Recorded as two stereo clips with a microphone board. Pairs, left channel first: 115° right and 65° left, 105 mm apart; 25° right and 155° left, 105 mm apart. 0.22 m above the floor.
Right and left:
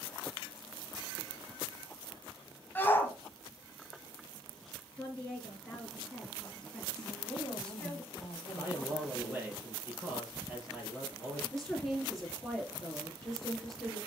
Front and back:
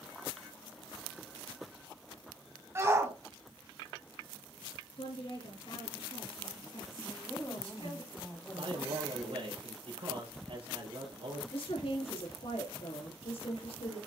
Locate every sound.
2.8 s a shout: 165° right, 1.6 m
5.0 s a woman speaking: 30° right, 4.5 m
7.0 s a woman speaking: 80° right, 1.5 m
8.5 s a man speaking: 150° left, 4.5 m
11.5 s a woman speaking: 25° right, 3.5 m